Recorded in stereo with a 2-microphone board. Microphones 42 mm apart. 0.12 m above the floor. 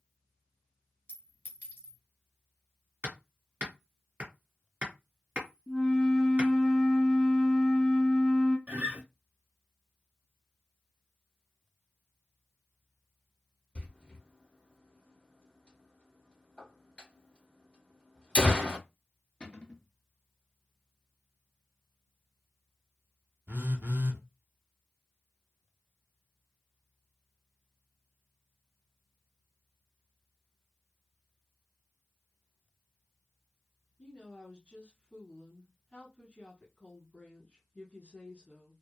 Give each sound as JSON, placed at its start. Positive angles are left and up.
{"t": 1.1, "sound": "a clink", "side_deg": -45, "distance_m": 1.3}
{"t": 3.0, "sound": "hammering", "side_deg": -45, "distance_m": 1.7}
{"t": 5.7, "sound": "a flute", "side_deg": 10, "distance_m": 1.4}
{"t": 8.7, "sound": "a guitar", "side_deg": -45, "distance_m": 1.2}
{"t": 13.8, "sound": "a door slam", "side_deg": 20, "distance_m": 1.2}
{"t": 19.4, "sound": "a cupboard door", "side_deg": 20, "distance_m": 0.8}
{"t": 23.5, "sound": "a phone buzzing", "side_deg": -50, "distance_m": 0.5}
{"t": 34.0, "sound": "a woman speaking", "side_deg": 25, "distance_m": 1.3}